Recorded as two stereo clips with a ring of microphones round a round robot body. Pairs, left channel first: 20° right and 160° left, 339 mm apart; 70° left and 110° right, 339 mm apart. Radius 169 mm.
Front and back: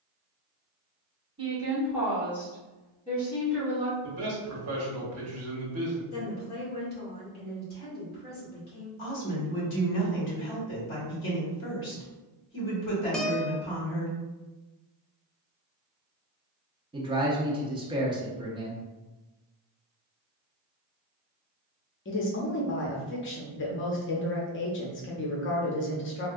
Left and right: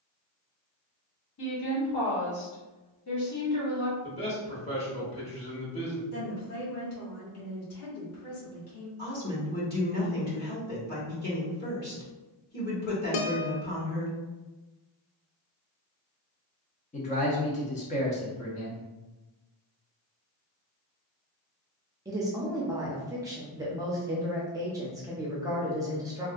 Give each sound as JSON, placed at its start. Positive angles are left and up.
{"t": 1.4, "sound": "a woman speaking", "azimuth_deg": 85, "distance_m": 1.6}
{"t": 4.0, "sound": "a man speaking", "azimuth_deg": 135, "distance_m": 1.1}
{"t": 6.1, "sound": "a woman speaking", "azimuth_deg": 35, "distance_m": 1.8}
{"t": 9.0, "sound": "a woman speaking", "azimuth_deg": 15, "distance_m": 1.5}
{"t": 13.1, "sound": "a guitar", "azimuth_deg": 65, "distance_m": 0.6}
{"t": 16.9, "sound": "a man speaking", "azimuth_deg": 100, "distance_m": 0.7}
{"t": 22.1, "sound": "a woman speaking", "azimuth_deg": -40, "distance_m": 0.6}